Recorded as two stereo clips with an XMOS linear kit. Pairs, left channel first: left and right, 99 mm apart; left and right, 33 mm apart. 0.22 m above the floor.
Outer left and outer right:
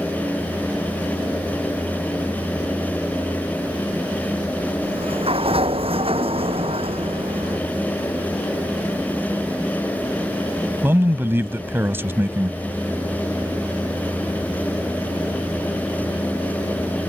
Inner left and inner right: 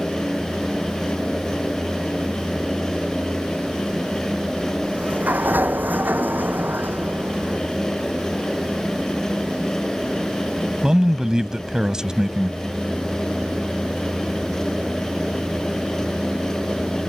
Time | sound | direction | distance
4.8 | a sliding door | 65° right (ahead or behind) | ?
10.8 | a man speaking | 25° right (ahead or behind) | ?